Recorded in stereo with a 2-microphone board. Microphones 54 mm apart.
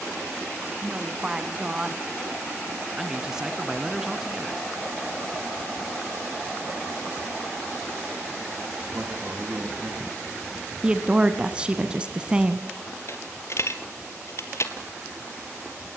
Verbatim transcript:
No, by God. I mean, to cipher by letters altogether. He adored Bathsheba just the same.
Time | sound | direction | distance
0.8 | a woman speaking | 15° right (ahead or behind) | 1.3 m
3.0 | a man speaking | 10° right (ahead or behind) | 1.3 m
8.9 | a man speaking | 30° right (ahead or behind) | 9.5 m
10.8 | a woman speaking | 20° right (ahead or behind) | 1.1 m
13.1 | a dropped coin | 55° left (ahead or behind) | 1.7 m